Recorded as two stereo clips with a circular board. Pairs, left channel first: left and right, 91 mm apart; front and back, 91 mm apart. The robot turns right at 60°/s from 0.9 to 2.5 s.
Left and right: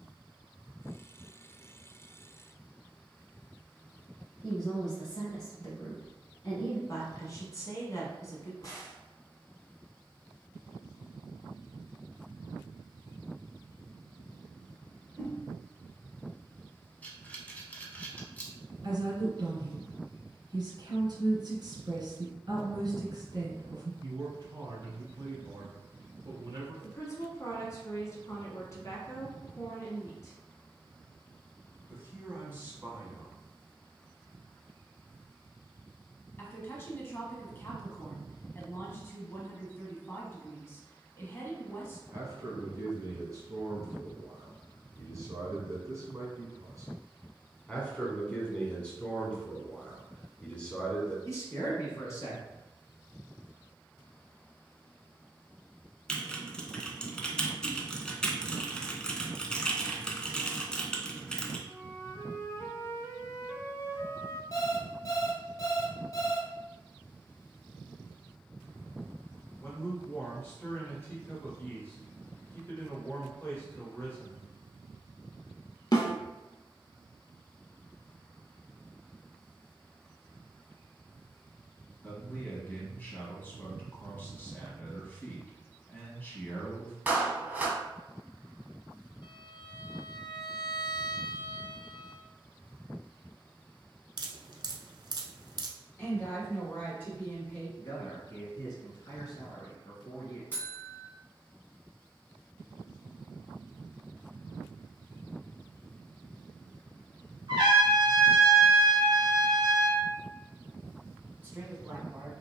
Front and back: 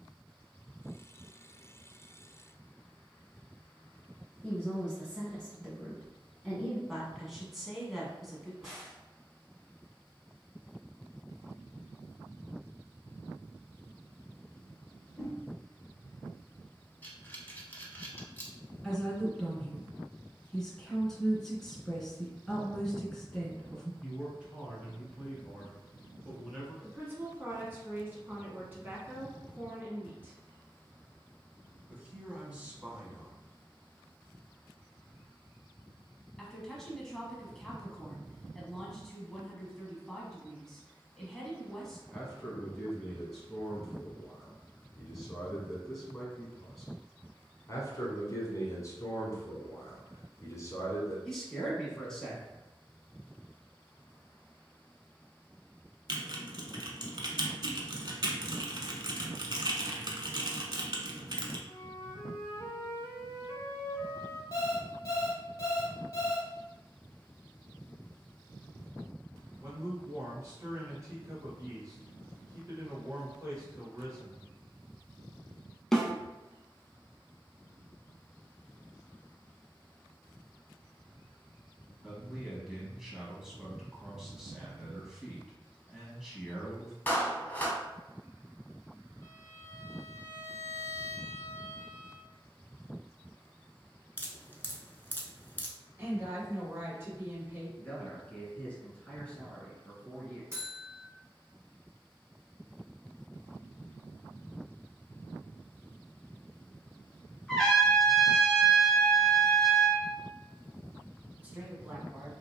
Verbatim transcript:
He was always the saddest of the group. And even, but I should say that it was a good. As I looked on him, his countenance expressed the utmost extent of. He worked hard and he played hard, but whatever. The principal products raised upon it were tobacco, corn, and wheat. But here I'm spying on. After touching the Tropic of Capricorn at longitude one hundred thirty-five degrees, it headed west. After McGivney had stormed for a while, he decided that this might be possible. After McGivney had stormed for a while, he decided that... He scared me for a second. Lukewarm, stir in a teacup of yeast. Keep it in a warm place till risen. Ugly again shadow swept across the sand at her feet, and she arrowed with... And I've no right to be unpaid. The governor gave his entire salary for four years.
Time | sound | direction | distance
4.4 | a woman speaking | 90° left | 1.4 m
6.9 | a woman speaking | 90° left | 1.2 m
8.6 | a crack | 95° left | 1.7 m
15.2 | a whoosh | 110° right | 1.6 m
17.0 | breathing | 40° left | 0.7 m
18.8 | a woman speaking | 90° right | 2.0 m
24.0 | a man speaking | 105° right | 1.8 m
26.8 | a woman speaking | 120° left | 1.3 m
31.9 | a man speaking | 120° right | 1.3 m
36.4 | a woman speaking | 80° left | 1.1 m
42.1 | a man speaking | 85° right | 1.5 m
47.7 | a man speaking | 20° left | 1.3 m
51.2 | a man speaking | 80° left | 1.1 m
56.1 | typing on a keyboard | 170° left | 0.7 m
61.7 | a flute | 50° left | 0.8 m
64.5 | an alarm clock | 45° left | 1.1 m
69.6 | a man speaking | 145° left | 1.6 m
75.9 | a snare drum | 80° left | 0.6 m
82.0 | a man speaking | 100° left | 1.2 m
87.1 | a clap | 45° right | 0.8 m
89.2 | a violin | 60° left | 0.9 m
94.2 | dripping | 65° right | 0.7 m
96.0 | a woman speaking | 140° left | 1.7 m
97.8 | a man speaking | 75° left | 1.4 m
100.5 | a buzzer | 145° left | 1.2 m
107.5 | a trumpet | 85° right | 0.9 m
111.4 | a man speaking | 130° right | 1.1 m